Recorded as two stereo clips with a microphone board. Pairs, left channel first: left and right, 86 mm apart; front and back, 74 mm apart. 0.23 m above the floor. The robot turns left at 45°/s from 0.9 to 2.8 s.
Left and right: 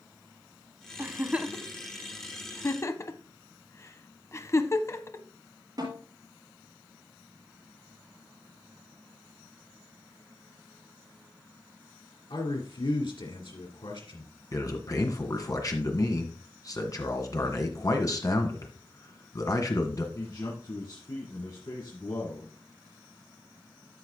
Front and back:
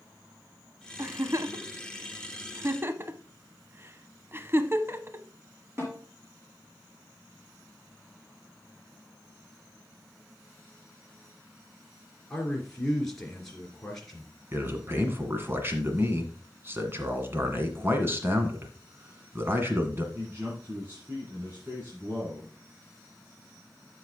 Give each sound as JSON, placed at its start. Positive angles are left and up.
{"t": 1.0, "sound": "a giggle", "azimuth_deg": -145, "distance_m": 0.7}
{"t": 5.8, "sound": "a snare drum", "azimuth_deg": -125, "distance_m": 6.5}
{"t": 12.3, "sound": "a man speaking", "azimuth_deg": 85, "distance_m": 3.0}
{"t": 14.5, "sound": "a man speaking", "azimuth_deg": 130, "distance_m": 1.8}
{"t": 20.1, "sound": "a man speaking", "azimuth_deg": 125, "distance_m": 2.0}